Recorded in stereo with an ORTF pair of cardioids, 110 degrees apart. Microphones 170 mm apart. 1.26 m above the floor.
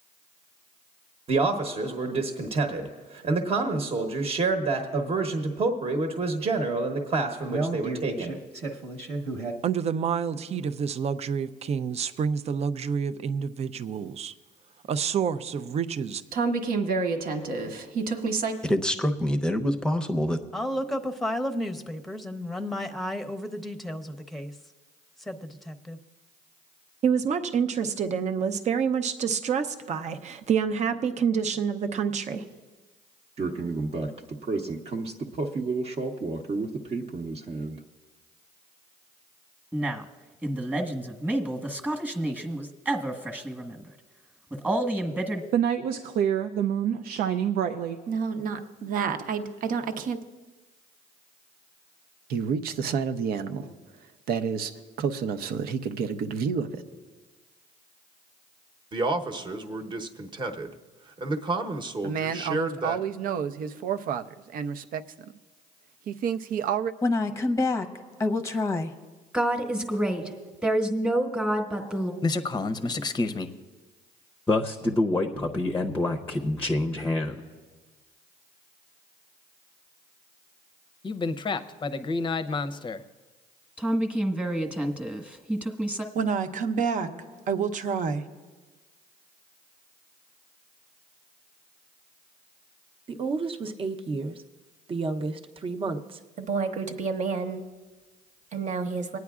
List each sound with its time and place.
1.3 s a man speaking: 35° right, 1.0 m
7.5 s a man speaking: 40° right, 1.1 m
9.6 s a woman speaking: 40° right, 0.5 m
16.3 s a woman speaking: 65° right, 1.4 m
18.6 s a man speaking: 5° left, 0.8 m
20.5 s a woman speaking: straight ahead, 0.8 m
27.0 s a woman speaking: 45° right, 0.7 m
33.4 s a man speaking: 40° right, 0.9 m
39.7 s a man speaking: 10° right, 1.3 m
45.5 s a woman speaking: 65° right, 0.5 m
48.1 s a woman speaking: 55° right, 0.8 m
52.3 s a man speaking: 70° right, 0.7 m
58.9 s a man speaking: 30° right, 1.0 m
62.0 s a man speaking: 65° right, 0.6 m
67.0 s a woman speaking: 15° left, 0.8 m
69.3 s a woman speaking: 5° right, 1.3 m
72.2 s a man speaking: 25° left, 0.7 m
74.5 s a man speaking: 15° left, 0.7 m
81.0 s a man speaking: 30° left, 0.7 m
83.8 s a woman speaking: 10° right, 1.3 m
86.2 s a woman speaking: 50° right, 0.9 m
93.1 s a woman speaking: 35° right, 0.8 m
96.4 s a woman speaking: 50° right, 1.1 m